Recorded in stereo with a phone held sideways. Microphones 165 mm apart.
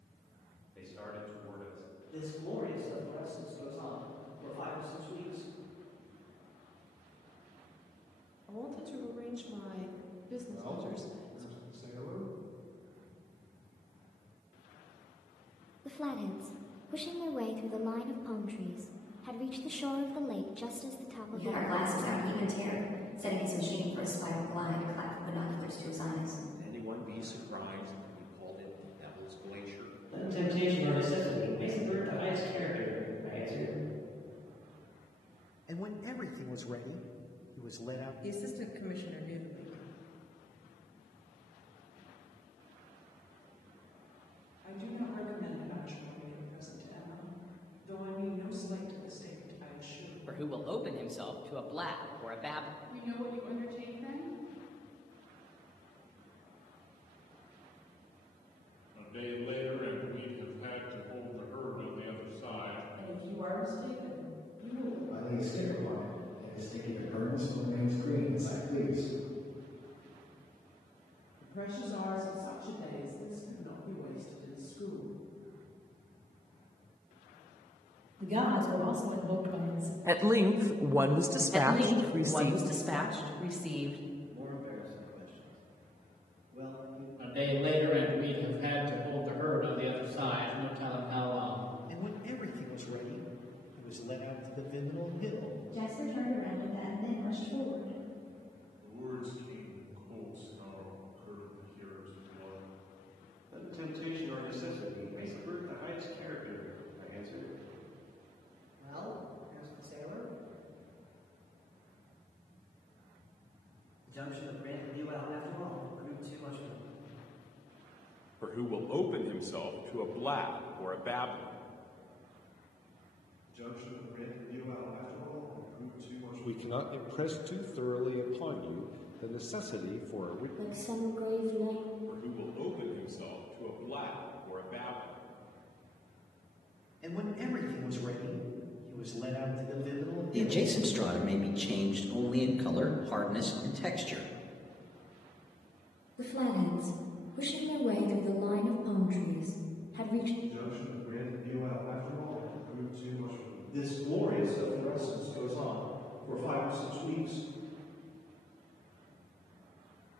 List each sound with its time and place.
0.8 s a man speaking: 5° left (ahead or behind), 3 m
2.1 s a man speaking: 60° left (ahead or behind), 3 m
8.5 s a woman speaking: centre (ahead or behind), 1.6 m
10.5 s a man speaking: 45° right (ahead or behind), 2 m
15.8 s a woman speaking: 5° left (ahead or behind), 0.5 m
21.3 s a woman speaking: 35° left (ahead or behind), 3 m
26.5 s a man speaking: 80° right, 1.0 m
30.1 s a man speaking: 45° left (ahead or behind), 3 m
35.7 s a man speaking: 20° left (ahead or behind), 0.6 m
38.2 s a woman speaking: 75° left (ahead or behind), 0.9 m
44.6 s a woman speaking: 65° left (ahead or behind), 3 m
50.3 s a man speaking: 5° right (ahead or behind), 0.8 m
52.9 s a woman speaking: 10° right (ahead or behind), 2.5 m
59.0 s a man speaking: 40° left (ahead or behind), 1.5 m
63.0 s a woman speaking: 30° right (ahead or behind), 3 m
65.1 s a man speaking: 75° left (ahead or behind), 2.5 m
71.4 s a woman speaking: 75° left (ahead or behind), 1.4 m
78.2 s a woman speaking: 45° right (ahead or behind), 1.3 m
80.1 s a woman speaking: 15° right (ahead or behind), 0.5 m
81.5 s a woman speaking: 5° right (ahead or behind), 1.1 m
84.3 s a man speaking: 55° right (ahead or behind), 2 m
87.2 s a man speaking: 65° right (ahead or behind), 2 m
91.9 s a man speaking: 50° left (ahead or behind), 1.1 m
95.7 s a woman speaking: 45° left (ahead or behind), 1.8 m
98.8 s a man speaking: 55° right (ahead or behind), 2 m
103.5 s a man speaking: 25° right (ahead or behind), 2 m
108.8 s a man speaking: 65° right (ahead or behind), 1.9 m
114.1 s a man speaking: 15° left (ahead or behind), 3 m
118.4 s a man speaking: 15° left (ahead or behind), 0.7 m
123.5 s a man speaking: 80° left, 3 m
126.4 s a man speaking: 35° left (ahead or behind), 0.6 m
130.6 s a woman speaking: 20° right (ahead or behind), 1.8 m
132.1 s a man speaking: 60° left (ahead or behind), 1.3 m
137.0 s a man speaking: 5° left (ahead or behind), 2 m
140.3 s a man speaking: centre (ahead or behind), 1.0 m
146.2 s a woman speaking: 85° left, 1.2 m
150.4 s a man speaking: 65° left (ahead or behind), 3.5 m
153.7 s a man speaking: 65° left (ahead or behind), 2.5 m